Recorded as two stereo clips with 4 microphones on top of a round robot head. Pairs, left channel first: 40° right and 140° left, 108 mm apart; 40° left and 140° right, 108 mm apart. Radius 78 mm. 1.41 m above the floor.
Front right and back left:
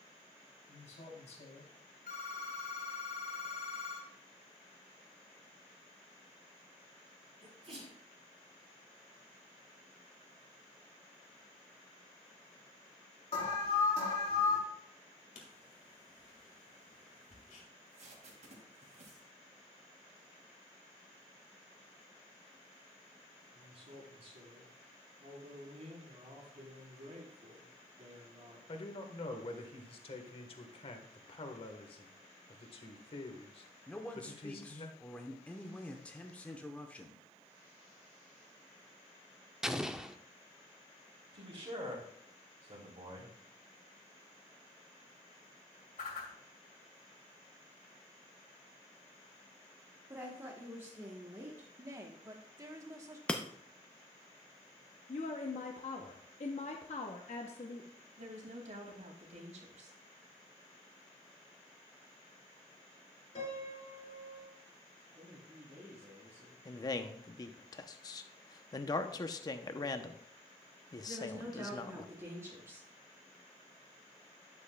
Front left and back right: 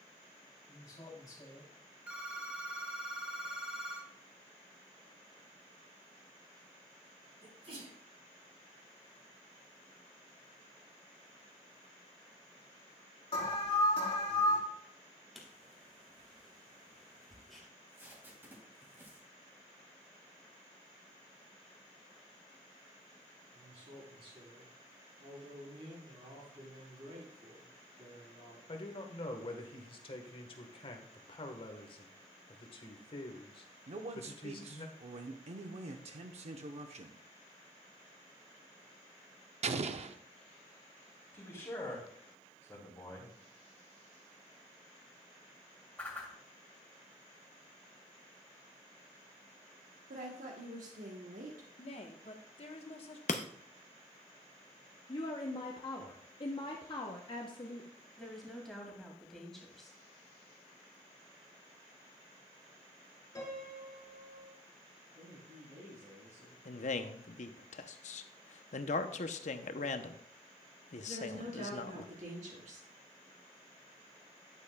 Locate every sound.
0.7 s a man speaking: 20° right, 3 m
2.1 s a phone ringing: 65° right, 0.8 m
7.4 s a sneeze: straight behind, 4.5 m
13.3 s an alarm: 5° right, 2.5 m
15.3 s writing: 50° right, 2 m
17.7 s tape being pulled: 150° left, 2 m
23.5 s a man speaking: 175° left, 4 m
28.7 s a man speaking: straight ahead, 1.4 m
33.9 s a man speaking: 115° right, 0.9 m
39.6 s an explosion: 135° right, 0.6 m
41.3 s a man speaking: 100° left, 2.5 m
46.0 s a whoosh: 40° right, 2.5 m
50.1 s a woman speaking: 150° right, 1.2 m
51.8 s a woman speaking: 80° left, 1.1 m
53.3 s breaking glass: 40° left, 0.5 m
55.1 s a woman speaking: 10° right, 0.8 m
58.2 s a woman speaking: 125° left, 2.5 m
63.4 s a piano: 20° right, 4 m
65.2 s a man speaking: 155° right, 3.5 m
66.7 s a man speaking: 20° left, 0.7 m
71.1 s a woman speaking: 150° right, 4 m